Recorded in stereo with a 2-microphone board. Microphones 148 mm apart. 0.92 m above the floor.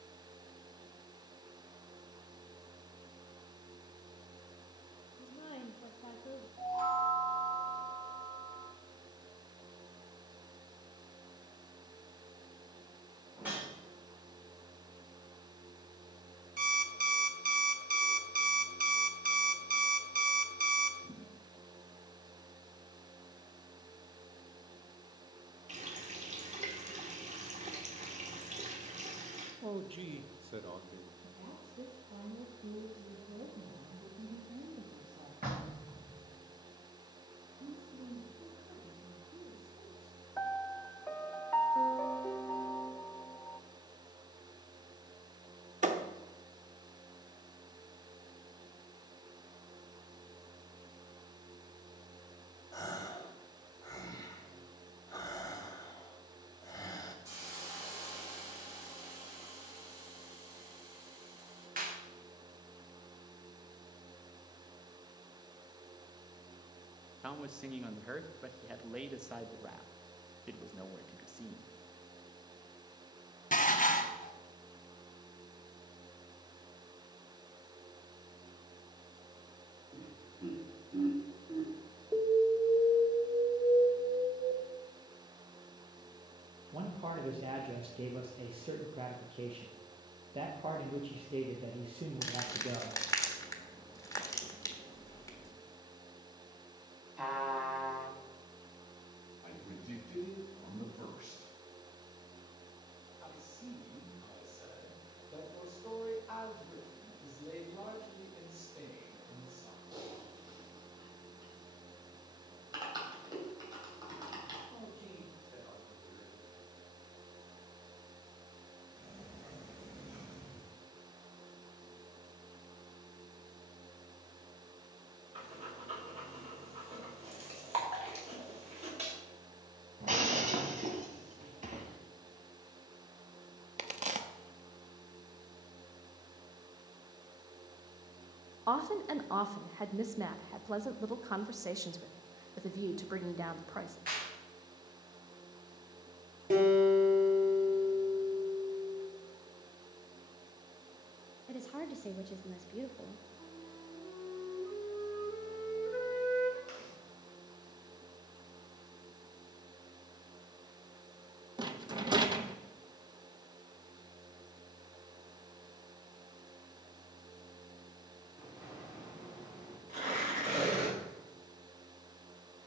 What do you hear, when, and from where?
5.2 s a woman speaking: 40° left (ahead or behind), 0.6 m
6.6 s a chime: 65° right (ahead or behind), 4 m
13.3 s a whoosh: 10° right (ahead or behind), 4 m
16.6 s an alarm clock: 65° right (ahead or behind), 0.9 m
21.0 s a thud: centre (ahead or behind), 4 m
25.7 s a running tap: 50° right (ahead or behind), 1.4 m
29.6 s a man speaking: 40° right (ahead or behind), 0.6 m
31.2 s a woman speaking: 70° right (ahead or behind), 1.3 m
35.4 s knocking: 75° right (ahead or behind), 4.5 m
37.6 s a woman speaking: 40° right (ahead or behind), 1.6 m
40.4 s a piano: 10° left (ahead or behind), 0.6 m
45.8 s a thud: 55° right (ahead or behind), 1.0 m
52.7 s a gasp: 20° left (ahead or behind), 1.4 m
57.2 s a hiss: 20° right (ahead or behind), 4 m
61.8 s a clap: 70° right (ahead or behind), 1.8 m
67.2 s a man speaking: 5° right (ahead or behind), 0.8 m
73.5 s dishes clattering: 65° left (ahead or behind), 0.9 m
79.9 s laughter: 25° right (ahead or behind), 2.5 m
82.1 s an alarm: 20° right (ahead or behind), 1.7 m
86.7 s a man speaking: 40° right (ahead or behind), 1.1 m
92.2 s crumpling: 20° left (ahead or behind), 1.3 m
97.2 s a trumpet: 10° right (ahead or behind), 1.9 m
99.4 s a man speaking: 55° right (ahead or behind), 5.5 m
103.2 s a man speaking: 10° right (ahead or behind), 5 m
109.9 s typing on a keyboard: 25° right (ahead or behind), 3 m
114.7 s a man speaking: 20° right (ahead or behind), 4.5 m
118.9 s a sliding door: 25° right (ahead or behind), 2.5 m
125.3 s breathing: 45° right (ahead or behind), 3 m
130.0 s breaking glass: 55° right (ahead or behind), 1.4 m
133.8 s a crack: 55° right (ahead or behind), 0.7 m
138.7 s a woman speaking: 20° right (ahead or behind), 0.7 m
144.1 s a clap: 75° right (ahead or behind), 5 m
146.5 s a guitar: 70° right (ahead or behind), 2.5 m
151.5 s a woman speaking: centre (ahead or behind), 0.5 m
153.4 s a flute: centre (ahead or behind), 3 m
156.7 s chewing: 50° right (ahead or behind), 5 m
161.6 s a rattle: 30° right (ahead or behind), 0.7 m
168.4 s an explosion: 15° right (ahead or behind), 3 m
169.9 s tearing paper: 55° right (ahead or behind), 5 m